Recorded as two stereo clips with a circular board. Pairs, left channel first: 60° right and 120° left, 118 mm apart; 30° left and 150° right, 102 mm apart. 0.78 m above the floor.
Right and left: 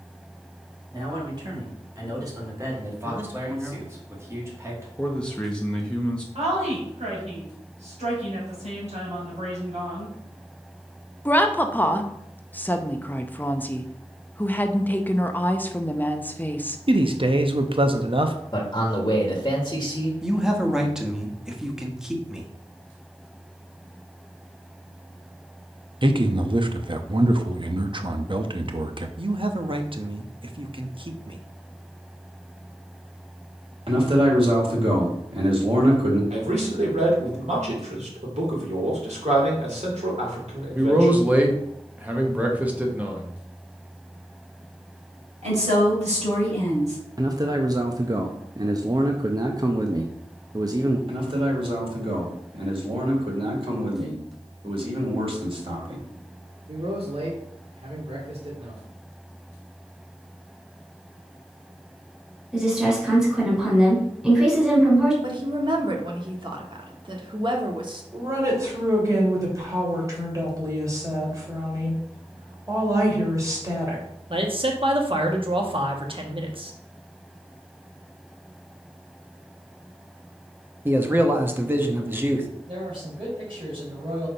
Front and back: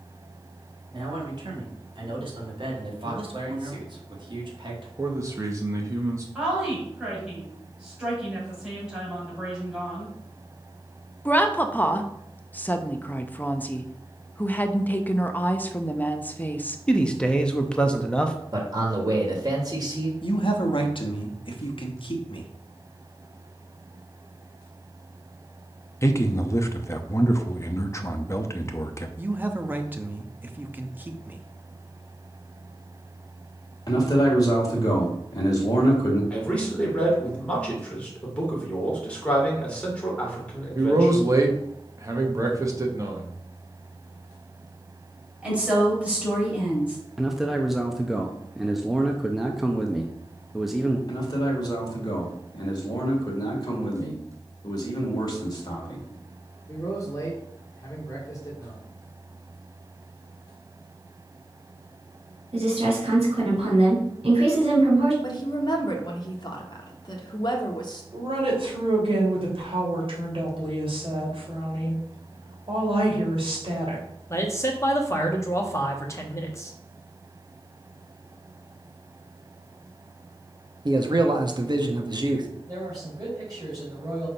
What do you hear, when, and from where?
0.9 s a man speaking: 165° left, 3 m; by 3.8 s 155° right, 1.1 m
2.8 s a man speaking: straight behind, 1.9 m
5.0 s a man speaking: 135° right, 0.9 m
6.3 s a woman speaking: 130° left, 4 m
11.2 s a woman speaking: 15° right, 0.6 m
16.9 s a man speaking: 105° left, 0.7 m
18.5 s a man speaking: 110° right, 1.4 m
20.2 s a man speaking: 35° left, 1.1 m
26.0 s a man speaking: 85° left, 0.7 m
29.2 s a man speaking: 145° left, 0.7 m
33.9 s a man speaking: 80° left, 2.5 m
36.3 s a man speaking: 110° left, 2.5 m
40.8 s a man speaking: 175° right, 1.2 m
45.4 s a woman speaking: 135° left, 4 m
47.2 s a man speaking: 125° left, 0.6 m
51.1 s a man speaking: 80° left, 2 m
56.7 s a man speaking: 85° left, 1.6 m
62.5 s a woman speaking: 160° right, 2.5 m
65.2 s a woman speaking: 75° left, 1.3 m
68.1 s a woman speaking: straight behind, 3 m
74.3 s a man speaking: 85° left, 1.2 m
80.8 s a man speaking: 175° right, 1.0 m
82.7 s a man speaking: 160° left, 3.5 m